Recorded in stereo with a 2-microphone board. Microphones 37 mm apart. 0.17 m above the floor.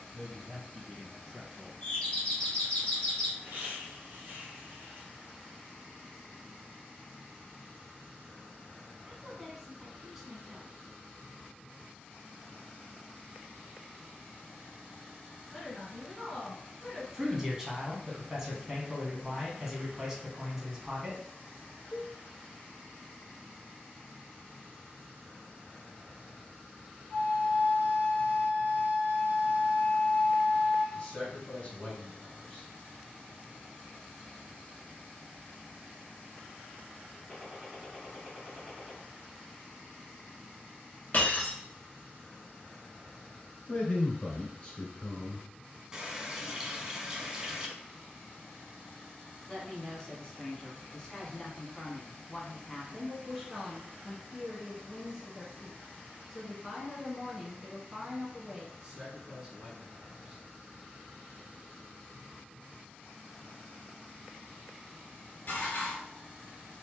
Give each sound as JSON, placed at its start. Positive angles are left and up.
{"t": 0.1, "sound": "a man speaking", "side_deg": 20, "distance_m": 1.3}
{"t": 1.8, "sound": "a doorbell", "side_deg": 25, "distance_m": 1.8}
{"t": 3.4, "sound": "laughter", "side_deg": -45, "distance_m": 1.9}
{"t": 9.1, "sound": "a woman speaking", "side_deg": -10, "distance_m": 1.6}
{"t": 15.5, "sound": "a woman speaking", "side_deg": 20, "distance_m": 1.9}
{"t": 17.1, "sound": "a man speaking", "side_deg": -10, "distance_m": 1.3}
{"t": 21.9, "sound": "a cowbell", "side_deg": -25, "distance_m": 1.9}
{"t": 27.1, "sound": "a flute", "side_deg": 30, "distance_m": 1.6}
{"t": 30.9, "sound": "a man speaking", "side_deg": 30, "distance_m": 1.8}
{"t": 37.3, "sound": "a gunshot", "side_deg": -15, "distance_m": 2.0}
{"t": 41.1, "sound": "breaking glass", "side_deg": 45, "distance_m": 1.3}
{"t": 43.7, "sound": "a man speaking", "side_deg": 20, "distance_m": 1.6}
{"t": 45.9, "sound": "a running tap", "side_deg": -15, "distance_m": 0.9}
{"t": 49.5, "sound": "a woman speaking", "side_deg": 15, "distance_m": 1.4}
{"t": 52.9, "sound": "a woman speaking", "side_deg": -10, "distance_m": 1.3}
{"t": 58.8, "sound": "a man speaking", "side_deg": -25, "distance_m": 1.4}
{"t": 65.5, "sound": "dishes clattering", "side_deg": 50, "distance_m": 1.5}